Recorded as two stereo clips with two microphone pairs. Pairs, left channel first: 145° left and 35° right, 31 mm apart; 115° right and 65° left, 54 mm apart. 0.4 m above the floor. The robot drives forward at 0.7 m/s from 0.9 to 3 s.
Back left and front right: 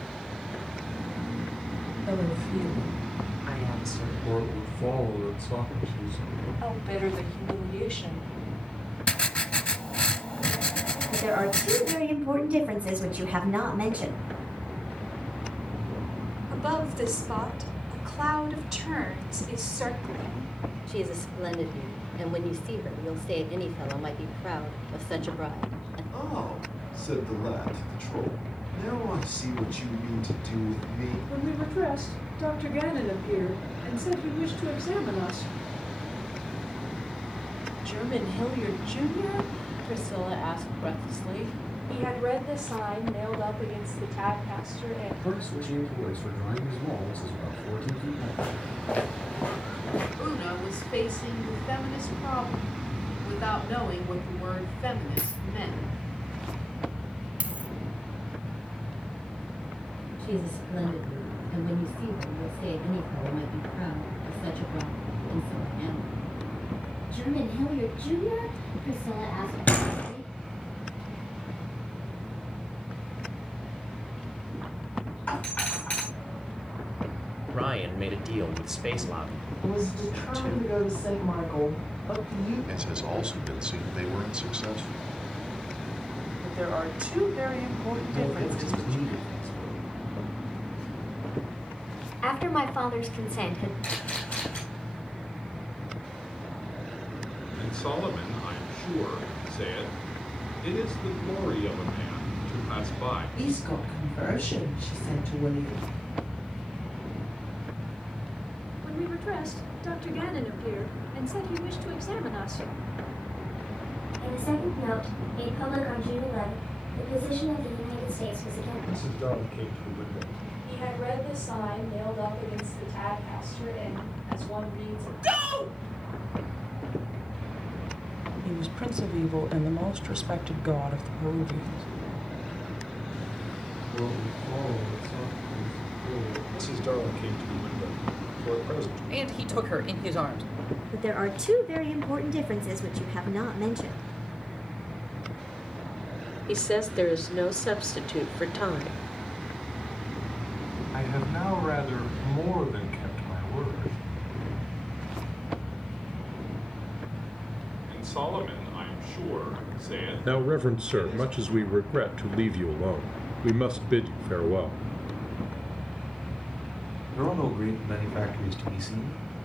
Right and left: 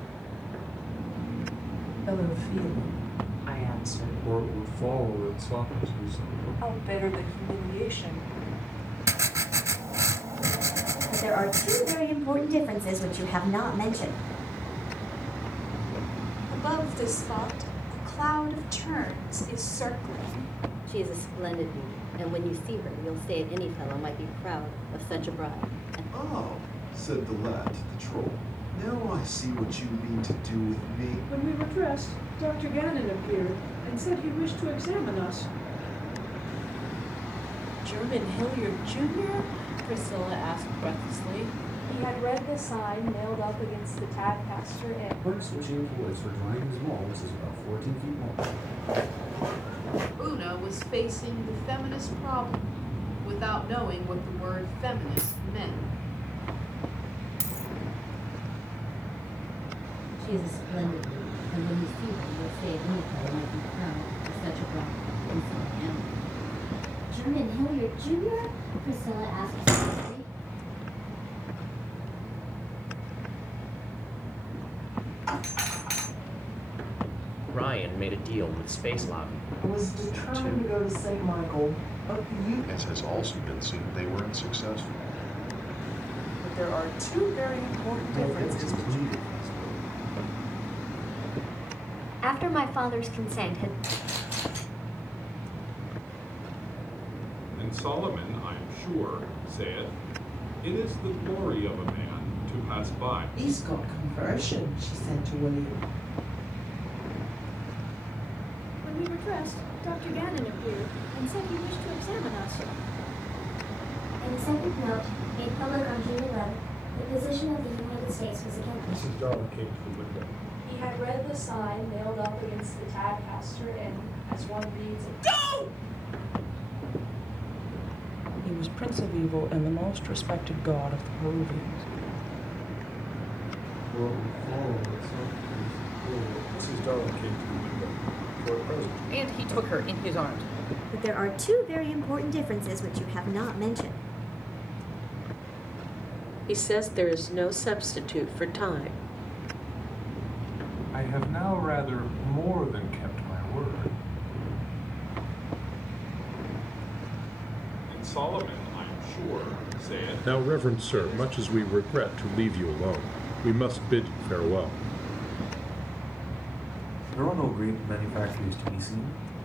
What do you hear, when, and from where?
2.1 s a woman speaking: 125° right, 5 m; by 4.2 s 130° right, 5 m
4.2 s a man speaking: 155° left, 3.5 m
6.6 s a woman speaking: 165° right, 2.0 m
9.1 s writing: 95° left, 0.6 m
11.1 s a woman speaking: 75° right, 2 m
16.5 s a woman speaking: 115° right, 3 m
20.9 s a woman speaking: 160° right, 1.1 m
26.1 s a man speaking: 170° left, 3.5 m
31.3 s a woman speaking: straight behind, 5 m
37.9 s a woman speaking: 145° left, 1.4 m
41.9 s a woman speaking: 125° right, 1.4 m
45.2 s a man speaking: 115° left, 6.5 m
48.4 s footsteps: 140° left, 6 m; by 50.1 s 130° left, 7.5 m
50.2 s a woman speaking: 140° left, 3 m
55.2 s a dropped coin: 115° left, 5 m
57.4 s a dropped coin: 75° right, 1.1 m
60.2 s a woman speaking: 135° left, 6.5 m
67.1 s a woman speaking: 130° left, 6 m
69.7 s a door slam: 135° left, 4.5 m
75.3 s a doorbell: 160° left, 4.5 m
77.5 s a man speaking: 85° right, 0.8 m
79.6 s a woman speaking: 165° left, 2.5 m
82.7 s a man speaking: 65° right, 1.0 m
86.4 s a woman speaking: 85° right, 1.9 m
88.1 s a man speaking: 140° left, 4 m
92.2 s a woman speaking: 170° left, 1.7 m
93.8 s a camera shutter: 130° left, 6 m
97.6 s a man speaking: 115° left, 2 m
103.4 s a woman speaking: 140° left, 7 m
108.8 s a woman speaking: 165° right, 2 m
114.2 s a woman speaking: 135° left, 6 m
118.9 s a man speaking: 135° left, 1.6 m
120.7 s a woman speaking: 150° left, 7 m
125.2 s a shout: 80° right, 2 m
128.4 s a woman speaking: 65° right, 0.8 m
133.9 s a man speaking: 165° left, 6 m
136.5 s a man speaking: 155° right, 1.6 m
139.1 s a man speaking: 90° right, 0.8 m
140.9 s a woman speaking: 20° right, 1.1 m
146.5 s a woman speaking: 175° left, 1.0 m
150.9 s a man speaking: straight behind, 2.5 m
157.9 s a man speaking: 105° right, 3 m
160.2 s a man speaking: 20° right, 1.0 m
167.2 s a man speaking: 165° right, 2.5 m